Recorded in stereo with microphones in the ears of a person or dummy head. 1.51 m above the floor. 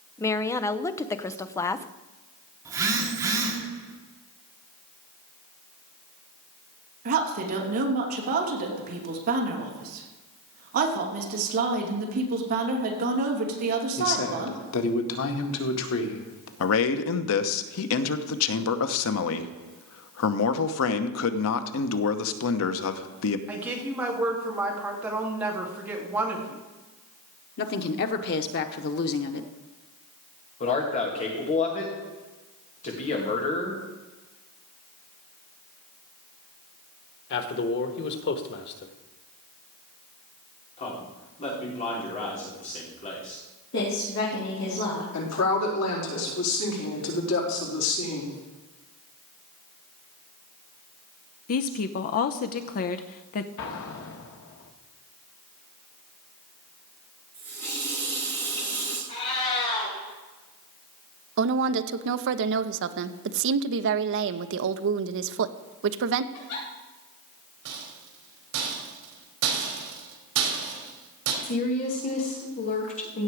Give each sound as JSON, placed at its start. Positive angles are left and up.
{"t": 0.2, "sound": "a woman speaking", "side_deg": 15, "distance_m": 0.6}
{"t": 2.6, "sound": "a phone buzzing", "side_deg": -15, "distance_m": 1.8}
{"t": 7.0, "sound": "a woman speaking", "side_deg": -50, "distance_m": 3.0}
{"t": 14.0, "sound": "a man speaking", "side_deg": 75, "distance_m": 1.8}
{"t": 16.6, "sound": "a man speaking", "side_deg": 75, "distance_m": 1.0}
{"t": 23.5, "sound": "a woman speaking", "side_deg": -10, "distance_m": 2.5}
{"t": 27.6, "sound": "a woman speaking", "side_deg": 50, "distance_m": 1.1}
{"t": 30.6, "sound": "a man speaking", "side_deg": 35, "distance_m": 3.0}
{"t": 37.3, "sound": "a man speaking", "side_deg": 60, "distance_m": 1.5}
{"t": 40.8, "sound": "a man speaking", "side_deg": 35, "distance_m": 4.5}
{"t": 43.7, "sound": "a woman speaking", "side_deg": 60, "distance_m": 3.5}
{"t": 45.1, "sound": "a woman speaking", "side_deg": 85, "distance_m": 4.0}
{"t": 51.5, "sound": "a woman speaking", "side_deg": 45, "distance_m": 0.7}
{"t": 53.6, "sound": "an explosion", "side_deg": 60, "distance_m": 1.6}
{"t": 57.3, "sound": "a running tap", "side_deg": 15, "distance_m": 5.0}
{"t": 59.1, "sound": "a cat meowing", "side_deg": 30, "distance_m": 4.5}
{"t": 61.4, "sound": "a woman speaking", "side_deg": -65, "distance_m": 0.8}
{"t": 66.3, "sound": "a giggle", "side_deg": 85, "distance_m": 4.0}
{"t": 67.7, "sound": "a rattle", "side_deg": -70, "distance_m": 3.5}
{"t": 71.4, "sound": "a woman speaking", "side_deg": 40, "distance_m": 2.0}